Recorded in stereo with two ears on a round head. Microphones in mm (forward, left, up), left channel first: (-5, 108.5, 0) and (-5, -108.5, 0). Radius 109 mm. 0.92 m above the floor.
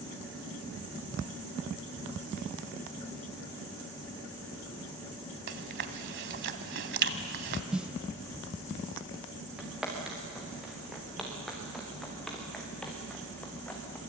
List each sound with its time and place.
5.5 s chewing: 45° right (ahead or behind), 1.4 m
7.7 s a snare drum: 5° right (ahead or behind), 0.5 m
9.6 s footsteps: 5° right (ahead or behind), 7 m; by 14.0 s 5° left (ahead or behind), 5 m